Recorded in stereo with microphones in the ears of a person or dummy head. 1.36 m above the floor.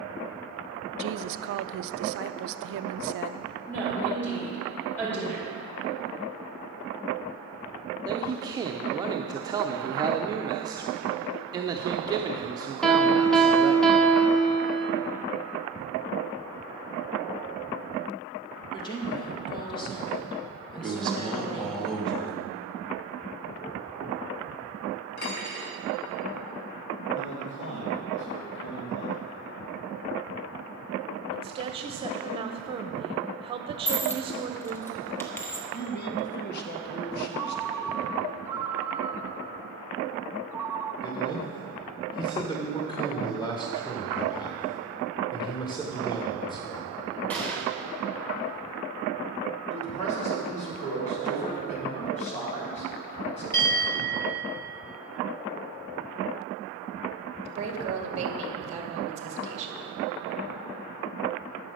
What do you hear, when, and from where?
1.0 s a woman speaking: 70° right (ahead or behind), 0.5 m
3.7 s a woman speaking: 5° left (ahead or behind), 3 m
8.1 s a man speaking: 20° right (ahead or behind), 0.6 m
12.8 s a piano: centre (ahead or behind), 1.3 m
18.7 s a woman speaking: 20° left (ahead or behind), 1.9 m
20.8 s a man speaking: centre (ahead or behind), 2 m
25.2 s cutlery clinking: 50° left (ahead or behind), 1.2 m
27.1 s a man speaking: 60° left (ahead or behind), 1.4 m
31.3 s a woman speaking: 30° right (ahead or behind), 0.8 m
33.9 s a dropped coin: 10° left (ahead or behind), 0.7 m
35.7 s a man speaking: 50° left (ahead or behind), 1.2 m
37.3 s a ringtone: 15° right (ahead or behind), 0.7 m
41.0 s a man speaking: 20° left (ahead or behind), 1.3 m
47.3 s a gunshot: 5° left (ahead or behind), 1.1 m
49.7 s a man speaking: 35° left (ahead or behind), 3.5 m
53.5 s a bell: 10° left (ahead or behind), 4 m
57.5 s a woman speaking: 40° right (ahead or behind), 2.0 m